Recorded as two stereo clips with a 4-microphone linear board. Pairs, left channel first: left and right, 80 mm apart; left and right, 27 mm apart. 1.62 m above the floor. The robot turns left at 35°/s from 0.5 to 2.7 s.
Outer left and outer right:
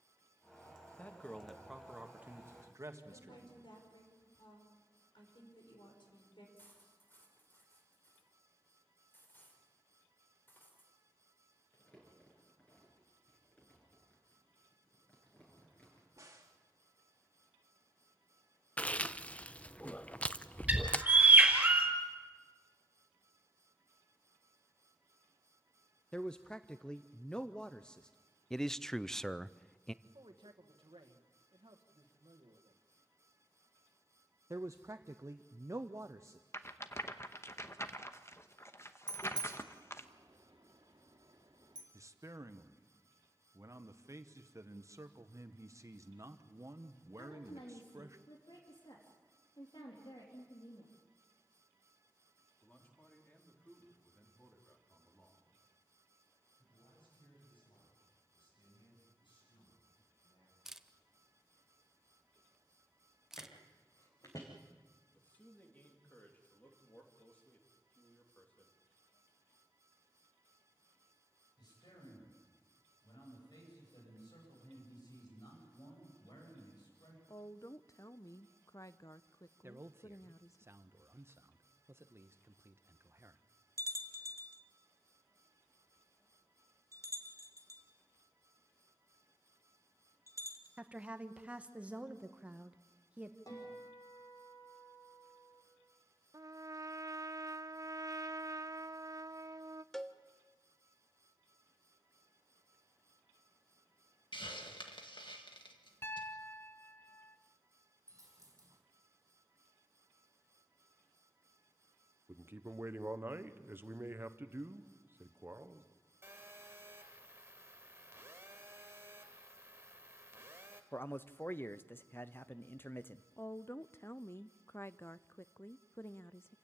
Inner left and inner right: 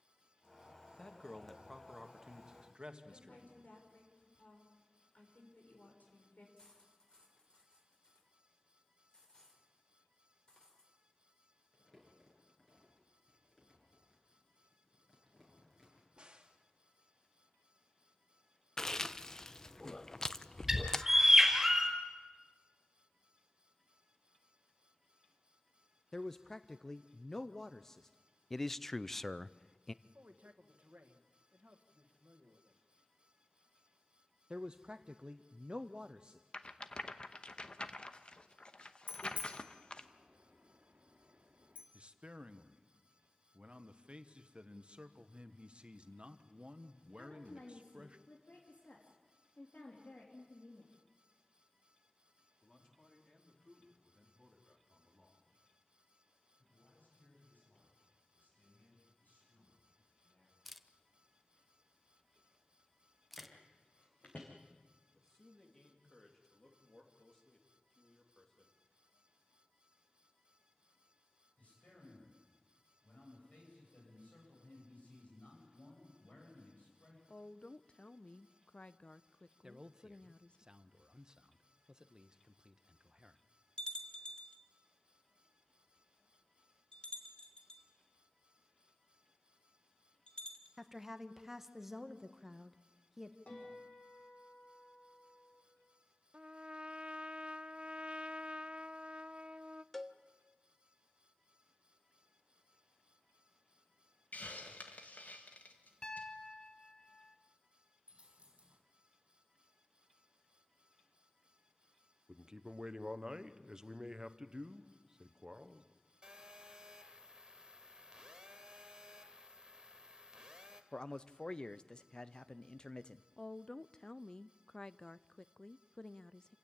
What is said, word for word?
That girl had proper opportunities to dress, Mister B. Exactly. Well, I think that you want to fix. There was practically no water system. It is true, sir. And before we tackle the terrain, it helps to be familiar with it. There was practically no water system. Despairingly, when on the faces that encircle him he sees not one wearing an expression. With great disgust, we found it very inconvenient. The lunch party and the food were then photographed on the lawn. The last period of his life was staying in the snow. But soon they gained courage to look more closely at the peculiar person. Despairingly, when on the faces that encircle him he sees not one wearing an expression. Oh, don't tell me, cried Garth quickly. Their old theory, out his sound or unsound, was at least complete and coherent. After having passed the zone of the crowd, he had... Wouldn't keep him waiting all night, as we may have to do, said Quarles. For almost four years, this had happened intermittent. Oh, don't tell me, cried Garth quickly, putting out his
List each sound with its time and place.
0.9 s a man speaking: 25° left, 1.9 m; by 3.7 s 35° right, 1.9 m
3.1 s a woman speaking: 80° left, 6 m
6.6 s cutlery clinking: 25° left (ahead or behind), 4 m
11.7 s crumpling: 15° left (ahead or behind), 9 m
16.1 s a crack: 40° right (ahead or behind), 2 m
18.8 s chewing: 15° left (ahead or behind), 0.6 m
20.7 s a bird: 15° right (ahead or behind), 4.5 m
26.1 s a man speaking: 10° left (ahead or behind), 0.6 m
28.5 s a man speaking: 5° left (ahead or behind), 0.5 m
30.0 s a man speaking: 85° right, 1.8 m
34.5 s a man speaking: 35° right (ahead or behind), 0.6 m
36.5 s a rattle: 35° left (ahead or behind), 0.9 m
39.1 s a bicycle bell: 65° right (ahead or behind), 2.5 m
41.9 s a man speaking: 40° right (ahead or behind), 1.1 m
47.2 s a woman speaking: 70° left (ahead or behind), 3 m
52.6 s a man speaking: 20° left (ahead or behind), 4 m
56.6 s a man speaking: 90° left, 9.5 m
60.6 s a camera shutter: 5° right (ahead or behind), 0.7 m
63.4 s footsteps: 40° left (ahead or behind), 5.5 m; by 64.5 s 45° left (ahead or behind), 6 m
65.1 s a man speaking: 20° left (ahead or behind), 3 m
71.6 s a man speaking: 55° left (ahead or behind), 10 m
77.3 s a woman speaking: 40° left (ahead or behind), 0.7 m
79.6 s a man speaking: 30° right (ahead or behind), 1.0 m
83.8 s a bell: 35° left (ahead or behind), 1.7 m
90.8 s a woman speaking: 15° right (ahead or behind), 1.1 m
93.5 s a guitar: 50° left (ahead or behind), 6.5 m
96.3 s a trumpet: 45° right (ahead or behind), 0.5 m
99.9 s a cowbell: 5° left (ahead or behind), 1.0 m
104.3 s a hiss: 80° left, 1.9 m
106.0 s a piano: 25° left (ahead or behind), 0.8 m
108.1 s a dropped coin: 40° right (ahead or behind), 4.5 m
112.3 s a man speaking: 25° right (ahead or behind), 1.1 m
116.2 s a phone buzzing: 30° right (ahead or behind), 1.5 m
120.9 s a man speaking: 30° left (ahead or behind), 0.7 m
123.4 s a woman speaking: 30° left (ahead or behind), 0.5 m